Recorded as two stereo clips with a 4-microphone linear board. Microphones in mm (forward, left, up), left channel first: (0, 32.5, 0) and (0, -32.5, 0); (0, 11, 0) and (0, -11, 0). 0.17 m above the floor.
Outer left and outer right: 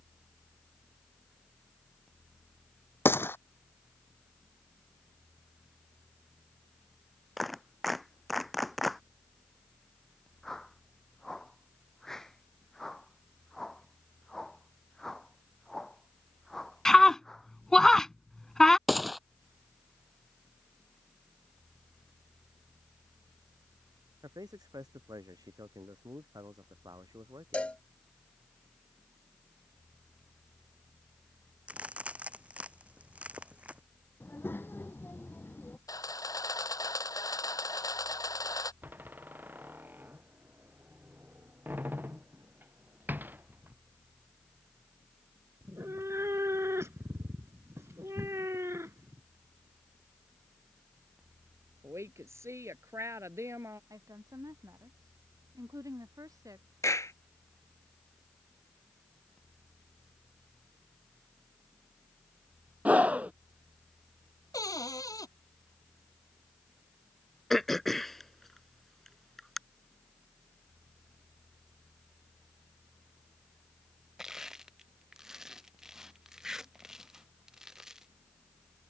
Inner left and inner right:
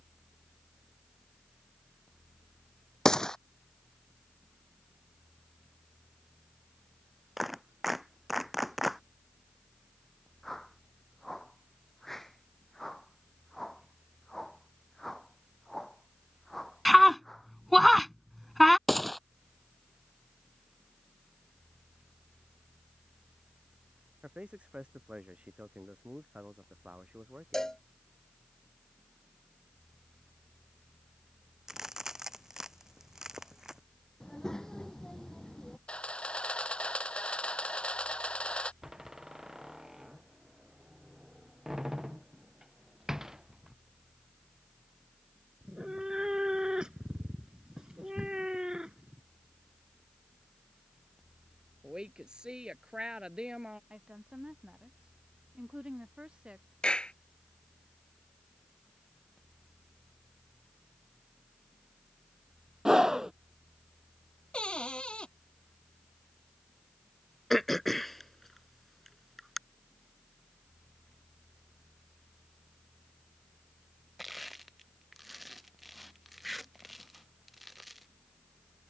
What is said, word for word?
Her face expressed the pleasure she took in the smooth petals of the flower she was working. We could see a crowd of them all. I've done some mathematics, including the first six.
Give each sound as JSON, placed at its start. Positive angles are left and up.
{"t": 3.0, "sound": "a gunshot", "side_deg": 35}
{"t": 7.4, "sound": "a clap", "side_deg": 0}
{"t": 10.4, "sound": "a whoosh", "side_deg": 5}
{"t": 16.9, "sound": "a scream", "side_deg": 10}
{"t": 18.9, "sound": "a gunshot", "side_deg": 0}
{"t": 24.2, "sound": "a man speaking", "side_deg": -85}
{"t": 27.5, "sound": "a cowbell", "side_deg": 20}
{"t": 31.7, "sound": "a crack", "side_deg": -20}
{"t": 34.2, "sound": "a child speaking", "side_deg": 35}
{"t": 35.9, "sound": "a camera shutter", "side_deg": 70}
{"t": 38.8, "sound": "a door slam", "side_deg": -30}
{"t": 45.6, "sound": "a cat meowing", "side_deg": -50}
{"t": 51.8, "sound": "a woman speaking", "side_deg": -50}
{"t": 53.9, "sound": "a woman speaking", "side_deg": -65}
{"t": 56.8, "sound": "a clap", "side_deg": 50}
{"t": 62.9, "sound": "a scream", "side_deg": -20}
{"t": 64.5, "sound": "a cupboard door", "side_deg": 65}
{"t": 67.5, "sound": "throat clearing", "side_deg": 5}
{"t": 74.2, "sound": "crushing", "side_deg": -10}